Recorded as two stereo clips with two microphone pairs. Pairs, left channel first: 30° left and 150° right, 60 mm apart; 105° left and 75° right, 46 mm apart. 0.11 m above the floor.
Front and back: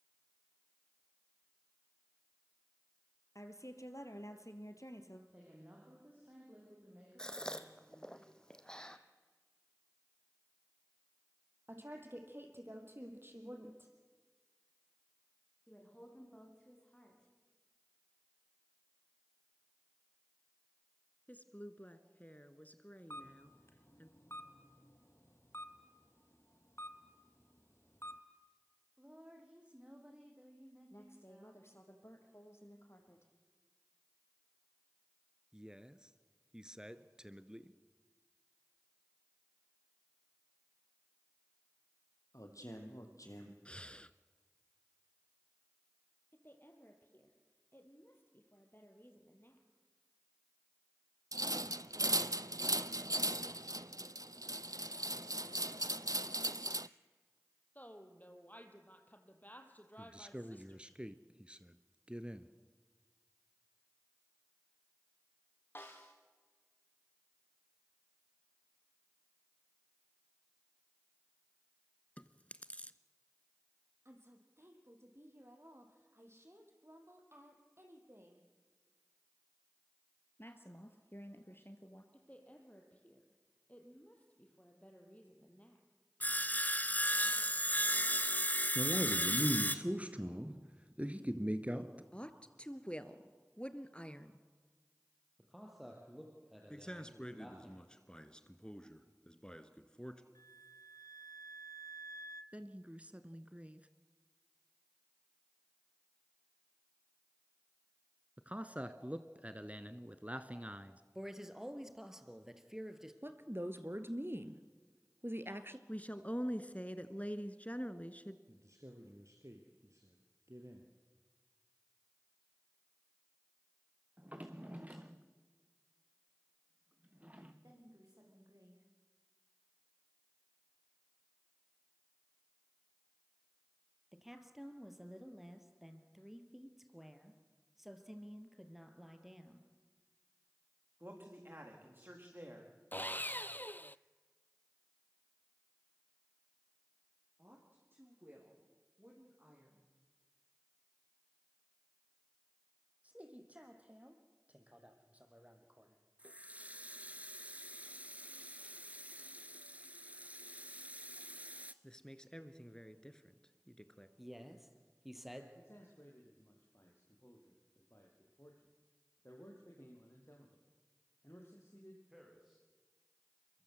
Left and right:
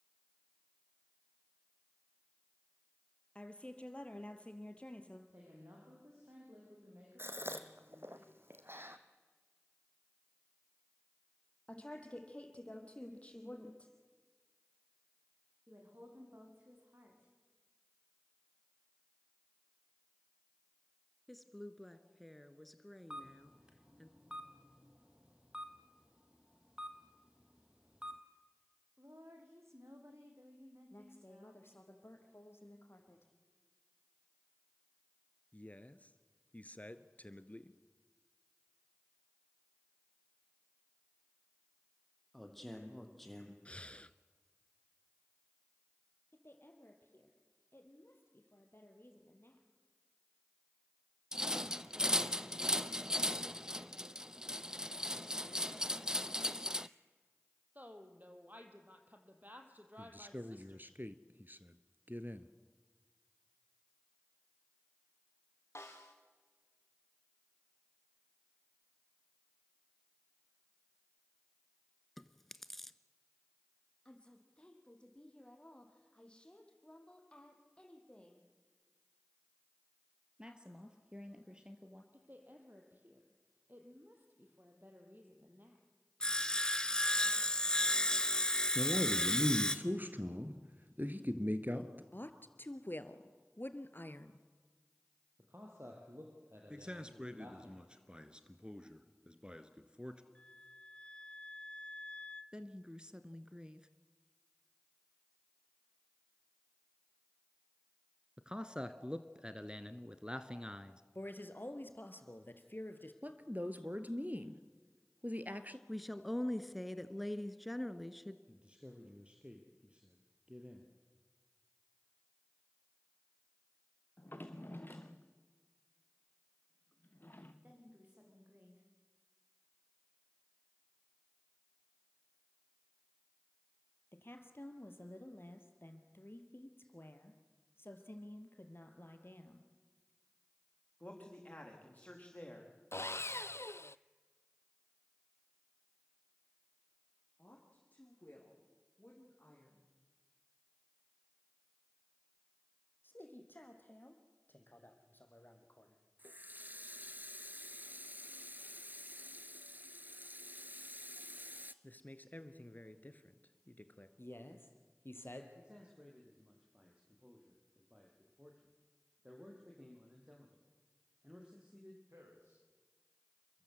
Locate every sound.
3.4 s a woman speaking: 40° left, 2.5 m
5.3 s a woman speaking: 90° right, 7 m
7.2 s a gasp: 45° right, 1.6 m
11.7 s a woman speaking: 165° left, 4.5 m
15.7 s a woman speaking: 45° right, 7.5 m
21.3 s a woman speaking: 15° left, 1.7 m
23.1 s a camera shutter: 5° right, 1.8 m
29.0 s a woman speaking: 75° right, 6 m
30.9 s a woman speaking: 75° left, 5 m
35.5 s a man speaking: 140° left, 1.4 m
42.3 s a man speaking: 15° left, 4.5 m
43.6 s breathing: 75° left, 0.8 m
46.3 s a woman speaking: 80° left, 3.5 m
51.3 s a rattle: 150° right, 0.6 m
57.8 s a woman speaking: 25° right, 3.5 m
60.0 s a man speaking: 80° right, 1.4 m
65.8 s a snare drum: 85° left, 5 m
72.2 s chewing: 20° left, 0.8 m
74.0 s a woman speaking: 170° left, 5.5 m
80.4 s a woman speaking: 10° right, 2 m
82.1 s a woman speaking: 30° right, 3.5 m
86.2 s sawing: 50° left, 1.3 m
88.8 s a man speaking: 90° right, 2 m
92.1 s a woman speaking: 95° left, 1.6 m
95.4 s a man speaking: 60° right, 4 m
96.7 s a man speaking: 30° right, 1.9 m
100.3 s a flute: 35° left, 1.0 m
102.5 s a woman speaking: 115° right, 1.2 m
108.4 s a man speaking: 120° right, 1.1 m
111.2 s a man speaking: 130° left, 2.5 m
113.2 s a woman speaking: 115° right, 1.6 m
115.9 s a woman speaking: 10° left, 1.2 m
118.5 s a man speaking: 140° right, 2.5 m
124.2 s a drawer: 145° left, 2.5 m
127.6 s a woman speaking: 125° right, 8.5 m
134.1 s a woman speaking: 125° left, 3 m
141.0 s a man speaking: 160° left, 8 m
142.9 s sawing: 85° left, 0.6 m
147.4 s a woman speaking: 160° left, 5.5 m
153.0 s a man speaking: 145° left, 4.5 m
156.2 s a running tap: 90° right, 1.0 m
161.8 s a man speaking: 100° left, 1.8 m
164.2 s a man speaking: 125° left, 3.5 m
165.6 s a man speaking: 10° right, 4 m
172.1 s a man speaking: 65° right, 8.5 m